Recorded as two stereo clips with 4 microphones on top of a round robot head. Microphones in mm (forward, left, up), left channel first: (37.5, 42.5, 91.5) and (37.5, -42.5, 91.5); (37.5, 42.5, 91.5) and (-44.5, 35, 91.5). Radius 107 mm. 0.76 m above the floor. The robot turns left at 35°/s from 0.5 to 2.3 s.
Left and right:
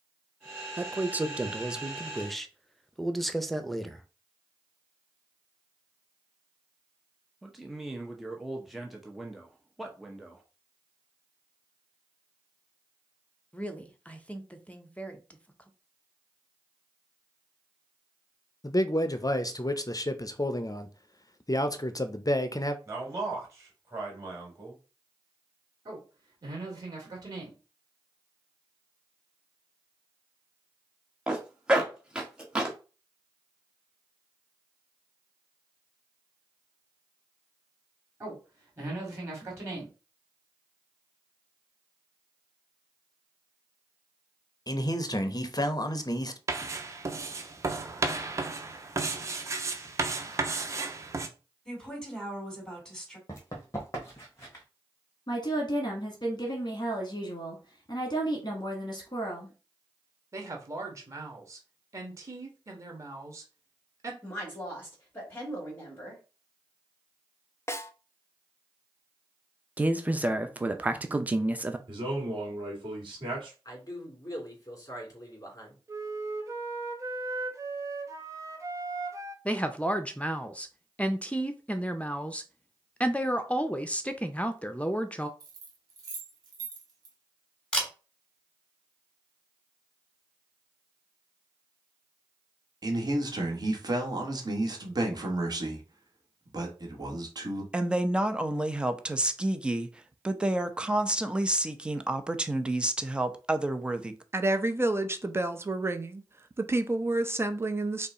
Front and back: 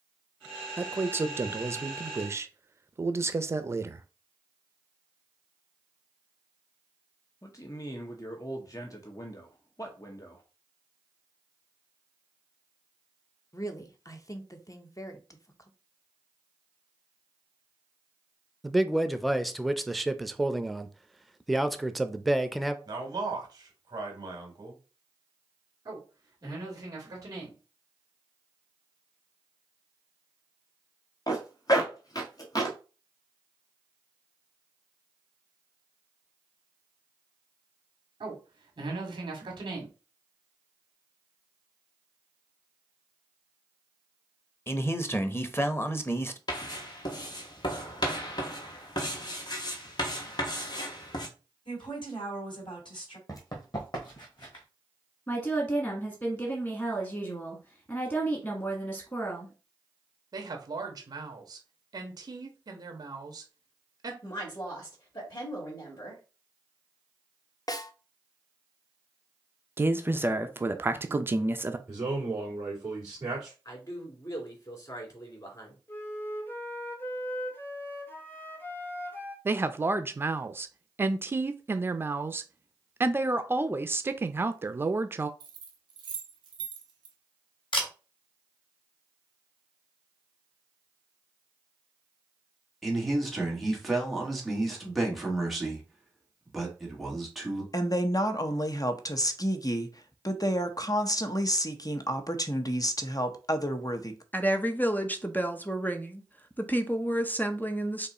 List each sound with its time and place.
0.8 s a man speaking: 130° right, 0.7 m; by 4.1 s 175° left, 0.7 m
7.4 s a man speaking: 5° right, 0.8 m
13.5 s a woman speaking: 20° left, 0.9 m
18.6 s a man speaking: 95° left, 0.5 m
22.9 s a man speaking: 140° right, 2 m
25.9 s a man speaking: 130° right, 2 m
31.3 s a zipper: 10° right, 1.6 m
38.2 s a man speaking: 145° right, 2 m
44.7 s a man speaking: 60° left, 0.8 m
46.5 s writing: 35° right, 0.7 m
51.6 s a woman speaking: 10° left, 3 m
53.3 s running footsteps: 45° left, 1.1 m; by 54.6 s 30° left, 2.5 m
55.3 s a woman speaking: 55° left, 1.5 m
60.3 s a woman speaking: 140° right, 1.3 m
64.2 s a woman speaking: 25° left, 2.5 m
67.7 s a snare drum: 35° left, 0.7 m
69.8 s a man speaking: 145° right, 0.5 m
71.9 s a man speaking: 115° right, 2 m
73.7 s a man speaking: 45° left, 2.5 m
75.9 s a flute: 50° right, 1.2 m
79.5 s a woman speaking: 150° left, 0.5 m
85.4 s keys jangling: 140° right, 1.4 m
87.7 s a camera shutter: 10° left, 3 m
92.8 s a man speaking: 85° right, 1.6 m
97.7 s a woman speaking: 15° right, 0.8 m
104.3 s a woman speaking: 50° right, 0.7 m